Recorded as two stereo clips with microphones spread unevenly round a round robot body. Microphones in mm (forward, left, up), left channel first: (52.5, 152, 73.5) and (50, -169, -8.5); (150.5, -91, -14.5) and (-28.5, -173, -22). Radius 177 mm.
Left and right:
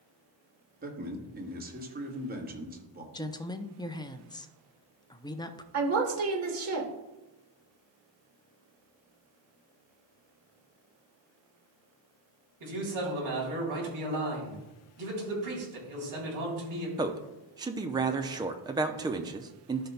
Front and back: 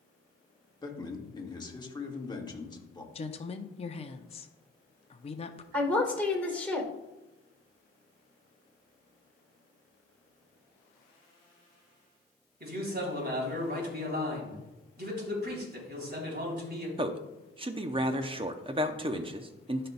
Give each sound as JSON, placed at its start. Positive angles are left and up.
{"t": 0.8, "sound": "a man speaking", "azimuth_deg": -45, "distance_m": 1.7}
{"t": 3.1, "sound": "a woman speaking", "azimuth_deg": -5, "distance_m": 0.6}
{"t": 5.7, "sound": "a woman speaking", "azimuth_deg": -60, "distance_m": 2.5}
{"t": 12.6, "sound": "a man speaking", "azimuth_deg": -120, "distance_m": 3.5}
{"t": 17.0, "sound": "a man speaking", "azimuth_deg": -125, "distance_m": 0.6}